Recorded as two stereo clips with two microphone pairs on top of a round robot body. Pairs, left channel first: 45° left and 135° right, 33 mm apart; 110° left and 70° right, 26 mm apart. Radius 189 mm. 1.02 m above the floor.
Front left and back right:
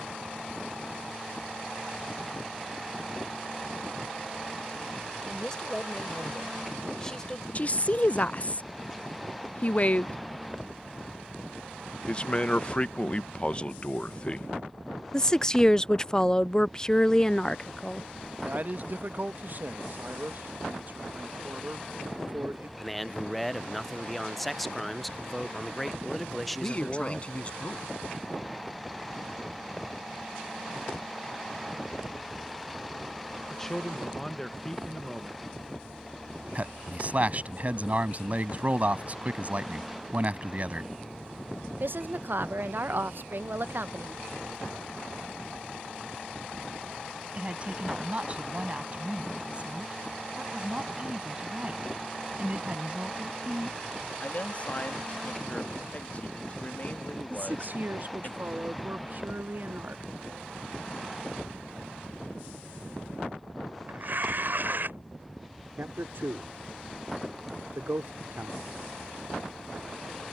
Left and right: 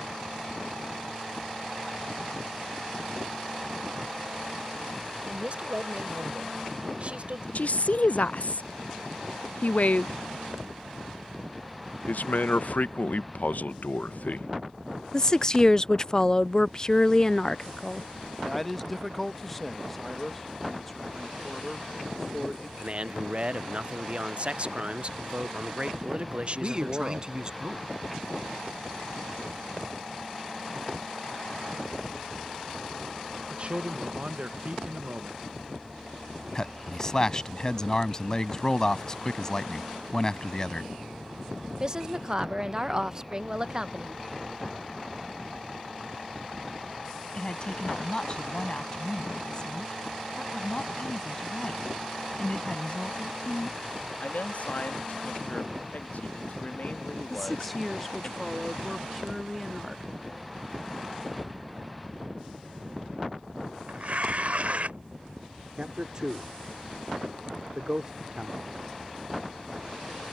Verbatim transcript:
And Mister Red made hungry. She stood. Did you see his ass? He waved. His manner frequently puzzled Dorothy. The six years which followed were purely anarchical. That is difficult to say, Cyrus. A man who read of nothing beyond sex crimes could vote on the great political issues we of the world. Trying to use hope. The children were on their feet in a moment. They slashed, and heads and arms and legs rolled off as quick as lightning, one after the other. Missus Macabre and our offspring will accompany. It had taken up much of one afternoon, so that was not easy to write, and it had resulted in... I then find Mister Peggy to remain where he was. The six years which followed were purely anarchical. Chapter two. The Ghost Town.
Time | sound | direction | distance
5.3 | a woman speaking | 30° right | ?
7.5 | a woman speaking | 85° left | ?
12.1 | a man speaking | 100° left | ?
15.1 | a woman speaking | 65° left | ?
18.4 | a man speaking | 165° right | ?
22.8 | a man speaking | 40° right | ?
26.6 | a man speaking | 10° right | ?
33.5 | a man speaking | 30° right | ?
36.5 | a man speaking | straight behind | ?
41.8 | a woman speaking | 130° right | ?
47.3 | a woman speaking | 170° left | ?
54.2 | a man speaking | 85° left | ?
57.3 | a woman speaking | 160° right | ?
63.9 | tearing paper | 110° right | ?
65.8 | a man speaking | 130° right | ?